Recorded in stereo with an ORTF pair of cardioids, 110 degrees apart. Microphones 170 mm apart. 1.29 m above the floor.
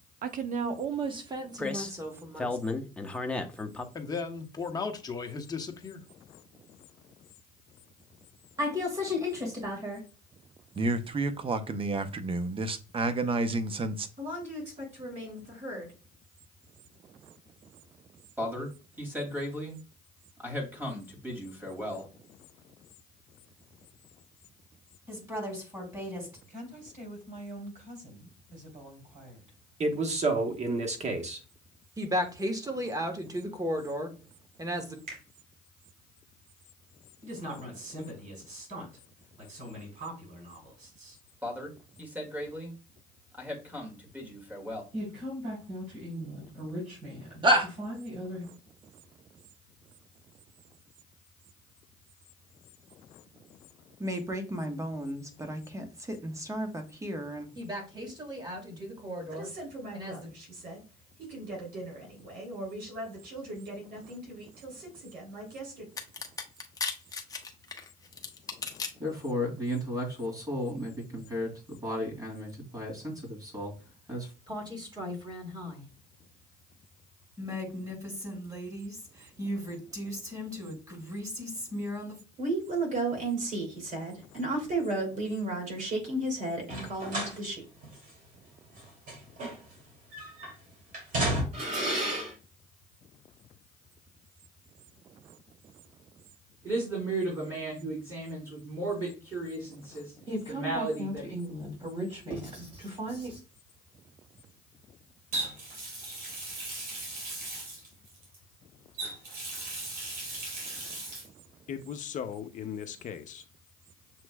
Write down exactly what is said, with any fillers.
I can now almost fancy Chris, myself on my Feldman, and Harnett from Pup. And then poor Mountjoy has disappeared. I feel such an interest about her. Near three o'clock in the afternoon, this agonizing sense... How long do you expect to remain with the herd? Father, he said gravely, I have come to bid you farewell. His brothers forbade us to... Can't I stay with my own cousin? Isabel inquired. It was so in this case. He backed hastily out into the corridor, and as the... He does not run sympathy as a stunt, like so many popular novelists. Father, he said gravely, I have come to bid you farewell. He had come back now to England, a rich man, ah! to find the other... May break my bones, but I can't sit and starve up here and... He backed hastily out into the corridor. Let us send for my brother, the... she said. He can get a dinner anyway, or we shall have the children getting nothing to eat till six again, like yesterday. Therefore, the intellectual soul may be compared to the body animated by a sensitive soul as... Party strife ran high. Magnificent ladies, you've reduced him to a greasy smear on the... We will go and see, he said, and off they rode, leaving Roger shaking his head and calling to the sheep. It is the mood of a man who examines with morbid curious insistence he had the come malady back that to England, a rich man, to find the... It was so in this case.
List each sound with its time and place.
0.2 s a woman speaking: 60° right, 0.7 m; by 2.6 s 10° right, 1.8 m
1.6 s a man speaking: 5° left, 0.9 m
4.0 s a man speaking: 20° left, 1.0 m
8.6 s a woman speaking: 20° right, 1.9 m
10.8 s a man speaking: 35° right, 0.6 m
14.2 s a woman speaking: 45° right, 3.5 m
18.4 s a man speaking: 10° right, 2 m
25.1 s a woman speaking: 20° right, 3 m
26.5 s a woman speaking: 50° right, 3 m
29.8 s a man speaking: 40° right, 1.1 m
32.0 s a woman speaking: 20° right, 1.1 m
35.1 s a finger snap: 70° right, 3 m
37.2 s a man speaking: 50° right, 3 m
41.4 s a man speaking: 10° right, 1.9 m
44.9 s a woman speaking: 55° right, 3.5 m
47.4 s a shout: 30° right, 1.1 m
54.0 s a woman speaking: 20° right, 1.1 m
57.5 s a woman speaking: 25° right, 2.5 m
59.3 s a woman speaking: 65° right, 3 m
66.0 s a crack: 20° left, 0.8 m
69.0 s a man speaking: 20° right, 2.5 m
74.5 s a woman speaking: 25° right, 2 m
77.4 s a woman speaking: 20° right, 3 m
82.4 s a woman speaking: 50° right, 2.5 m
86.7 s a dog barking: 55° right, 2.5 m
91.5 s dishes clattering: 45° right, 3 m
96.6 s a woman speaking: 30° right, 3.5 m
100.3 s a woman speaking: 35° right, 3.5 m
102.3 s writing: 40° right, 3.5 m
105.3 s a running tap: 70° right, 3 m
111.7 s a man speaking: 50° left, 0.6 m